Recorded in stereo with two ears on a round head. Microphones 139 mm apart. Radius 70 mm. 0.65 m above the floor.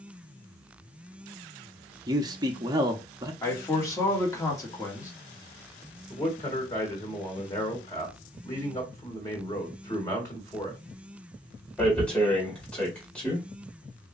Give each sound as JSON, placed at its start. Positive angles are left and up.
{"t": 2.1, "sound": "a man speaking", "side_deg": -25, "distance_m": 0.7}
{"t": 3.4, "sound": "a man speaking", "side_deg": 20, "distance_m": 1.3}
{"t": 6.1, "sound": "a man speaking", "side_deg": 25, "distance_m": 2.0}
{"t": 11.8, "sound": "tearing paper", "side_deg": 10, "distance_m": 2.0}